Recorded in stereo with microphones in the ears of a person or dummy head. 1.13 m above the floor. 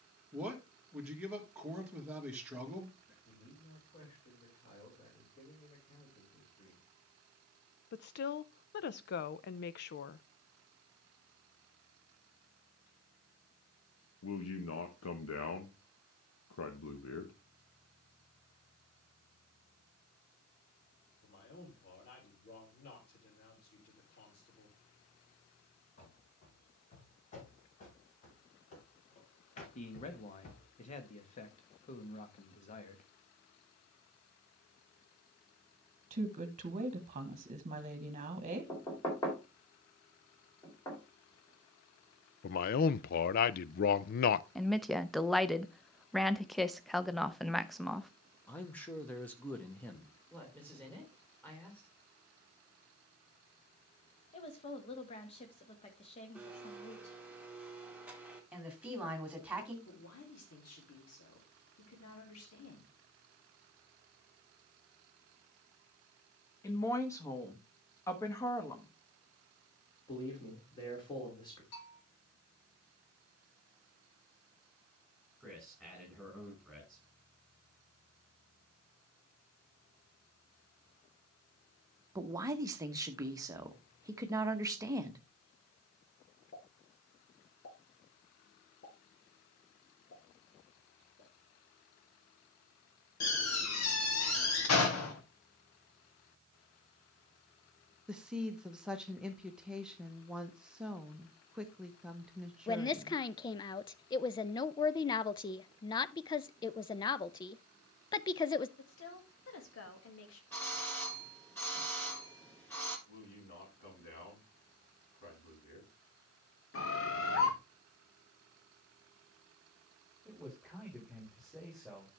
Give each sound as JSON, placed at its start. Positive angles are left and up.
{"t": 0.3, "sound": "a man speaking", "side_deg": -10, "distance_m": 1.6}
{"t": 3.2, "sound": "a man speaking", "side_deg": 35, "distance_m": 5.0}
{"t": 7.9, "sound": "a woman speaking", "side_deg": 55, "distance_m": 0.5}
{"t": 14.2, "sound": "a man speaking", "side_deg": 80, "distance_m": 1.0}
{"t": 21.2, "sound": "a man speaking", "side_deg": 55, "distance_m": 3.0}
{"t": 26.0, "sound": "running footsteps", "side_deg": 40, "distance_m": 4.0}
{"t": 29.8, "sound": "a man speaking", "side_deg": 35, "distance_m": 1.3}
{"t": 36.1, "sound": "a woman speaking", "side_deg": -35, "distance_m": 1.3}
{"t": 38.5, "sound": "knocking", "side_deg": 15, "distance_m": 3.5}
{"t": 42.4, "sound": "a man speaking", "side_deg": 55, "distance_m": 0.5}
{"t": 44.5, "sound": "a woman speaking", "side_deg": 0, "distance_m": 0.5}
{"t": 48.5, "sound": "a man speaking", "side_deg": 5, "distance_m": 1.1}
{"t": 50.3, "sound": "a woman speaking", "side_deg": 10, "distance_m": 3.5}
{"t": 54.3, "sound": "a woman speaking", "side_deg": 30, "distance_m": 1.7}
{"t": 56.4, "sound": "a blender", "side_deg": -10, "distance_m": 1.4}
{"t": 58.5, "sound": "a woman speaking", "side_deg": -10, "distance_m": 2.5}
{"t": 59.9, "sound": "a man speaking", "side_deg": 80, "distance_m": 3.0}
{"t": 66.6, "sound": "a woman speaking", "side_deg": 15, "distance_m": 1.4}
{"t": 70.1, "sound": "a man speaking", "side_deg": 25, "distance_m": 2.5}
{"t": 71.7, "sound": "a bell", "side_deg": 70, "distance_m": 4.5}
{"t": 75.4, "sound": "a man speaking", "side_deg": 0, "distance_m": 5.0}
{"t": 82.2, "sound": "a man speaking", "side_deg": -15, "distance_m": 1.0}
{"t": 86.5, "sound": "a pop", "side_deg": 55, "distance_m": 1.9}
{"t": 93.2, "sound": "a door slam", "side_deg": 85, "distance_m": 1.7}
{"t": 98.1, "sound": "a woman speaking", "side_deg": -5, "distance_m": 0.9}
{"t": 102.7, "sound": "a woman speaking", "side_deg": 25, "distance_m": 0.5}
{"t": 108.8, "sound": "a woman speaking", "side_deg": 70, "distance_m": 2.0}
{"t": 110.5, "sound": "a doorbell", "side_deg": 10, "distance_m": 1.9}
{"t": 113.1, "sound": "a man speaking", "side_deg": 45, "distance_m": 7.0}
{"t": 116.7, "sound": "a bird", "side_deg": 65, "distance_m": 1.6}
{"t": 120.2, "sound": "a man speaking", "side_deg": -5, "distance_m": 5.5}